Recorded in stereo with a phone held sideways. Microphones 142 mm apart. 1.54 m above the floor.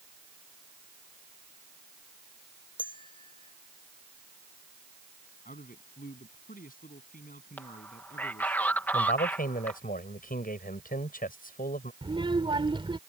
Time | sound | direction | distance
2.8 | a bell | 35° left (ahead or behind) | ?
5.5 | a man speaking | 75° left (ahead or behind) | ?
7.6 | a man speaking | 10° left (ahead or behind) | ?
8.9 | a man speaking | 85° left | ?
12.0 | a child speaking | 35° right (ahead or behind) | ?